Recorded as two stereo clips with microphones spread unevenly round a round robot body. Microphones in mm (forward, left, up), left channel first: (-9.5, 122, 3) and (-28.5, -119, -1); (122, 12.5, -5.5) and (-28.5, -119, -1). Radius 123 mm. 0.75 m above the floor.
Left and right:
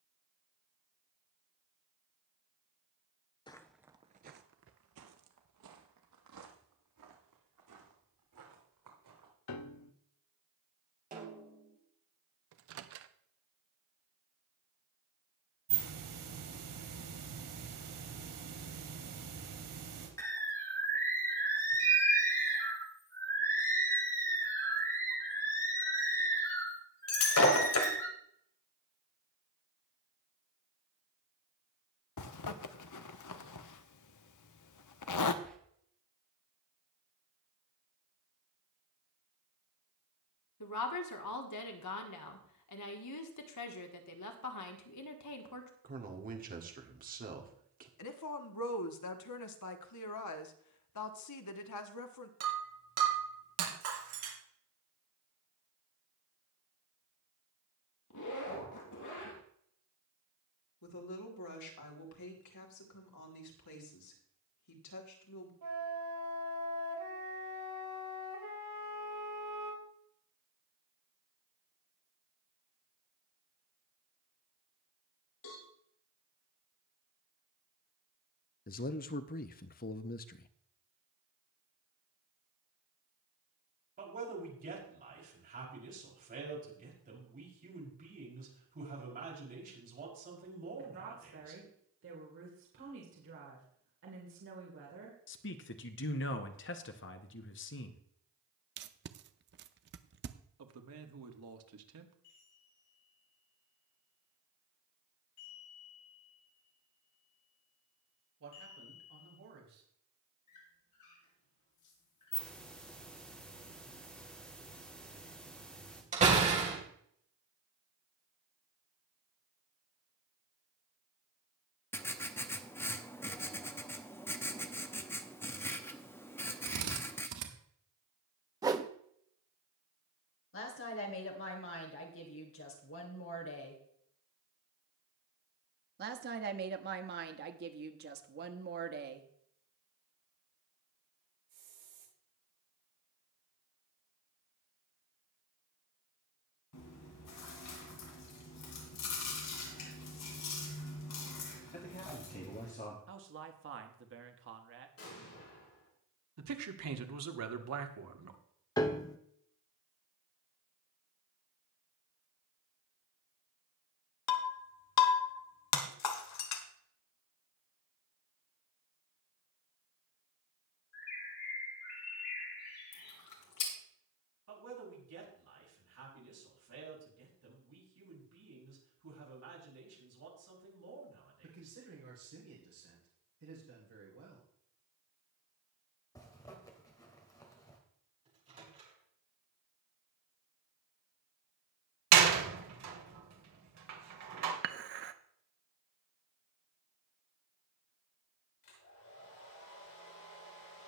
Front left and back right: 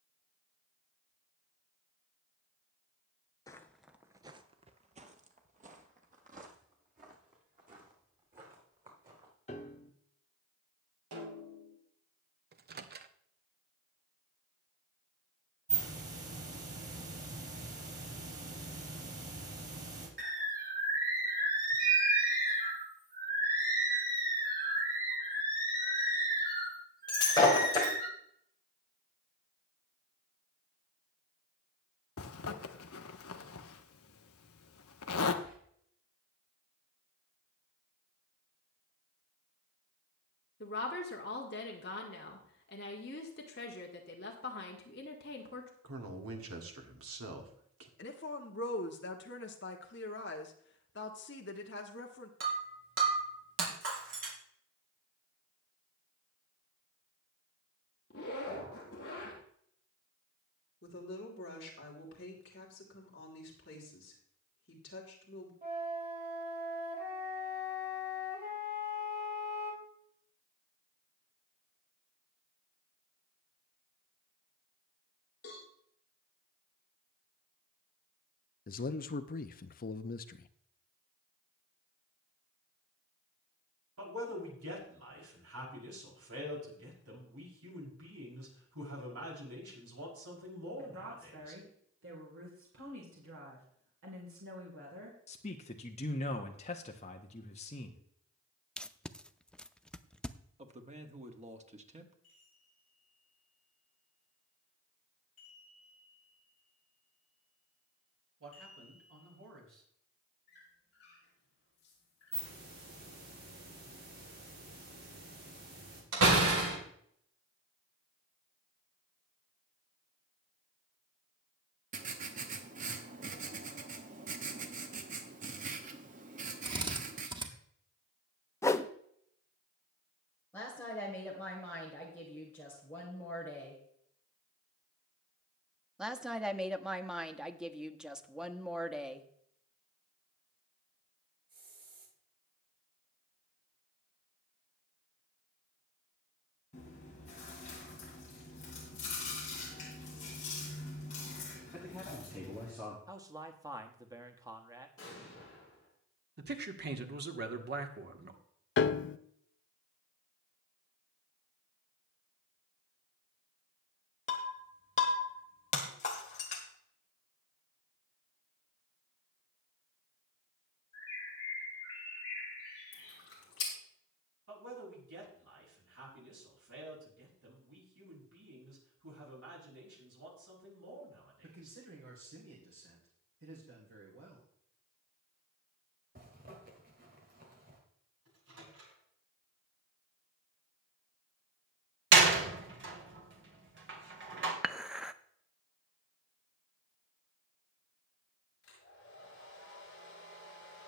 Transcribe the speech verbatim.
The robbers are all dead and gone now, and I used the treasure that they left behind to entertain Port... Colonel Winchester himself. And if on rose thou turnest thy clear eyes, thou'lt see that it has reference... With a little brush I will paint capsicum on these places. He touched Mil... His letters were brief and full of mystery. But whether we get life and happiness or fail to get them, we human beings who have imaginations want something more. In Roxbury, there were Ruth's ponies to drive, and in snowy weather... Speak that you do know and testify that you have seen. Of the man who had lost his temper. What happened on the Horus? Last night I made up my mind I'd give you just one more day. Last night I made up my mind I'd give you just one more day. At the captain's table I saw... How shall I find the Baron Conrad? The picture painted was a rather black one. But whether we get life and happiness or fail to get them, we human beings who have imaginations want something more nowadays. But considering our simian descent, it has done very well.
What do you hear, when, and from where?
3.5 s footsteps: 85° left, 0.7 m; by 9.3 s 90° right, 4.5 m
9.5 s a piano: 105° left, 0.7 m
11.1 s a snare drum: 150° right, 3.5 m
12.5 s a microwave: 105° right, 0.8 m
15.7 s a hiss: 85° right, 4 m
20.2 s a bird: 165° left, 2 m
27.1 s breaking glass: 115° left, 2 m
32.2 s a zipper: 70° left, 0.8 m
35.4 s whispering: 170° left, 1.9 m
40.6 s a woman speaking: 90° left, 1.7 m
45.8 s a man speaking: 150° right, 1.8 m
48.0 s a woman speaking: 85° left, 1.2 m
52.4 s breaking glass: 120° right, 4.5 m
58.1 s a zipper: 90° left, 3.5 m
60.8 s a woman speaking: 85° left, 3 m
65.6 s a flute: 100° right, 4 m
75.4 s a cowbell: 95° left, 7 m
78.7 s a man speaking: 45° left, 0.6 m
84.0 s a man speaking: 150° right, 5.5 m
90.8 s a woman speaking: 130° right, 3 m
95.3 s a man speaking: 85° left, 1.0 m
98.8 s tape being pulled: 45° right, 0.7 m
100.6 s a man speaking: 85° right, 1.6 m
102.2 s a chime: 105° left, 6 m
108.4 s a man speaking: 125° right, 5 m
110.5 s a squeak: 95° left, 6 m
112.3 s a hiss: 170° left, 2 m
116.1 s a door slam: 155° right, 3.5 m
121.9 s writing: 165° left, 0.8 m
126.7 s a drill: 70° right, 1.6 m
128.6 s a whoosh: 25° right, 0.6 m
130.5 s a woman speaking: 125° left, 2.5 m
136.0 s a woman speaking: 50° right, 1.1 m
141.5 s a hiss: 100° right, 8 m
146.7 s chewing: 105° left, 2.5 m
151.7 s a man speaking: 140° left, 1.6 m
153.1 s a man speaking: 65° right, 1.3 m
155.0 s an explosion: 115° left, 6 m
156.4 s a man speaking: 105° right, 1.6 m
158.8 s a piano: 10° left, 0.6 m
164.3 s breaking glass: 105° left, 1.2 m
170.9 s a bird: 110° left, 4 m
172.9 s chewing: 95° left, 3 m
174.5 s a man speaking: 120° right, 6 m
181.4 s a man speaking: 125° right, 2.5 m
186.2 s a zipper: 160° left, 2.0 m
188.2 s a microwave: 155° right, 5 m
192.1 s a door slam: 115° right, 2.5 m
194.6 s dishes clattering: 50° right, 0.7 m
198.6 s a hair dryer: 85° left, 7 m